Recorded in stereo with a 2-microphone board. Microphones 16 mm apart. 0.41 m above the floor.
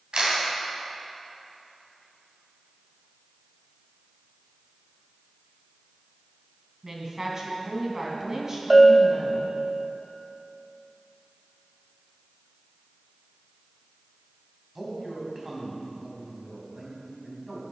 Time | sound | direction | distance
0.1 | a camera shutter | 70° right (ahead or behind) | 3 m
6.8 | a woman speaking | 30° right (ahead or behind) | 3 m
8.7 | a bell | 5° right (ahead or behind) | 1.1 m
14.8 | a man speaking | 25° right (ahead or behind) | 3 m